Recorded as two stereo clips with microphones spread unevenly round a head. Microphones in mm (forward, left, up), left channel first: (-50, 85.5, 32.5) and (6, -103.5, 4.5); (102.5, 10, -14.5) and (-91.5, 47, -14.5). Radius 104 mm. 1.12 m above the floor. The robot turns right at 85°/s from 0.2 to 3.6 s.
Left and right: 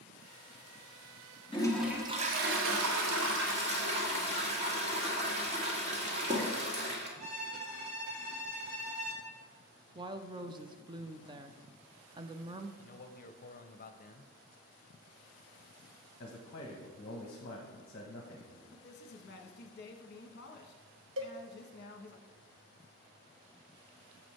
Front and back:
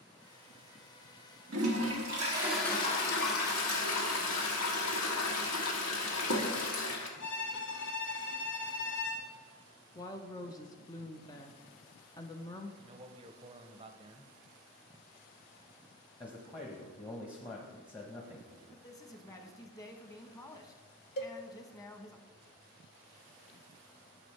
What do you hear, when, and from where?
1.5 s a toilet flushing: 170° left, 1.6 m; by 7.1 s 15° right, 1.6 m
7.2 s a violin: 20° right, 3.5 m
9.9 s a woman speaking: 65° right, 0.5 m
12.8 s a man speaking: 125° left, 0.7 m
16.2 s a man speaking: 55° left, 1.1 m
18.7 s a man speaking: 60° left, 1.1 m
21.2 s a cowbell: 45° right, 0.6 m